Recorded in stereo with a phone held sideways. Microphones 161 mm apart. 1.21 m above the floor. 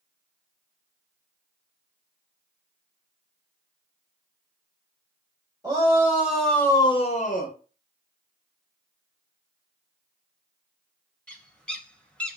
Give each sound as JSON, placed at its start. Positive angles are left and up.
{"t": 5.6, "sound": "a shout", "side_deg": -20, "distance_m": 1.7}
{"t": 11.3, "sound": "a bird", "side_deg": 5, "distance_m": 0.8}